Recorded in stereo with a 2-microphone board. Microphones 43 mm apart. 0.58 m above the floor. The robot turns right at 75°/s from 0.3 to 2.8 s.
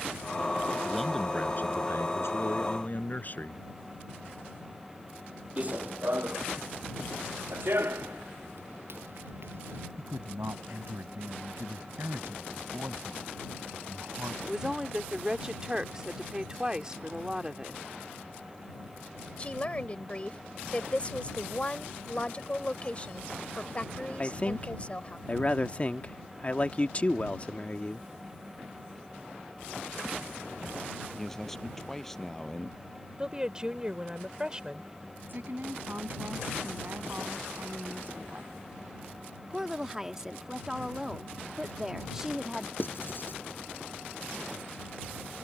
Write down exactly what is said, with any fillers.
The London branch of the bank was really only a nursery. He could not enter again into the heritage of boyhood. It was only that the wretched Turks had to pay twice for the lot of it. She learned, in brief, that this was the one logical location for factories I think, and wholesale houses. I rather think I like you too well to marry you. He has asked me twice now, and... He'll be a junior when I'm a freshman. Sickening contrast and diabolic harmony of life. Poor little Hyacinth, left all alone. Put there, she had had...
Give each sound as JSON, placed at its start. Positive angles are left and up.
{"t": 0.8, "sound": "a man speaking", "azimuth_deg": -10}
{"t": 5.6, "sound": "running footsteps", "side_deg": -35}
{"t": 10.0, "sound": "a man speaking", "side_deg": -70}
{"t": 14.4, "sound": "a woman speaking", "side_deg": -20}
{"t": 19.4, "sound": "a woman speaking", "side_deg": 30}
{"t": 24.2, "sound": "a man speaking", "side_deg": 30}
{"t": 31.2, "sound": "a man speaking", "side_deg": 10}
{"t": 33.2, "sound": "a woman speaking", "side_deg": -20}
{"t": 35.3, "sound": "a woman speaking", "side_deg": -50}
{"t": 39.5, "sound": "a woman speaking", "side_deg": -10}
{"t": 42.8, "sound": "writing", "side_deg": 55}